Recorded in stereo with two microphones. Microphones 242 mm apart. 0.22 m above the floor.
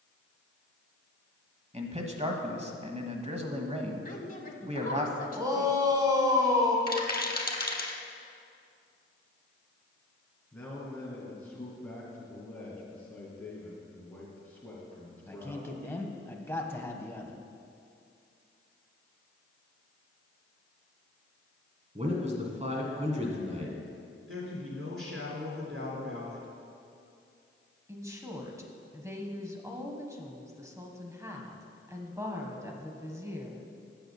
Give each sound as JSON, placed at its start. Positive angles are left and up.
{"t": 1.7, "sound": "a man speaking", "side_deg": -30, "distance_m": 1.1}
{"t": 4.0, "sound": "a woman speaking", "side_deg": 35, "distance_m": 1.3}
{"t": 5.3, "sound": "a shout", "side_deg": -15, "distance_m": 1.2}
{"t": 6.9, "sound": "a rattle", "side_deg": 40, "distance_m": 1.2}
{"t": 10.5, "sound": "a man speaking", "side_deg": 10, "distance_m": 3.0}
{"t": 15.3, "sound": "a man speaking", "side_deg": 10, "distance_m": 0.9}
{"t": 21.9, "sound": "a man speaking", "side_deg": -30, "distance_m": 1.6}
{"t": 24.3, "sound": "a man speaking", "side_deg": -65, "distance_m": 3.5}
{"t": 27.9, "sound": "a woman speaking", "side_deg": -15, "distance_m": 1.2}